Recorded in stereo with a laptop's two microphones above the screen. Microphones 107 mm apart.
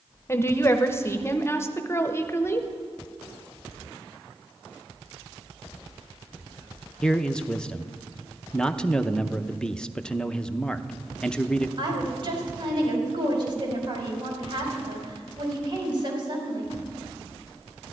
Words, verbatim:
"And do you ever see him?" asked the girl eagerly. Here is wisdom. Not to know the number of the beast, but to know his mark, and to read it. I was just planning a gorgeous dinner party you want to have for them when you came so suddenly.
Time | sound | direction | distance
0.3 | a woman speaking | 25° left (ahead or behind) | 0.8 m
7.0 | a man speaking | 5° left (ahead or behind) | 0.6 m
11.8 | a woman speaking | 50° right (ahead or behind) | 4.5 m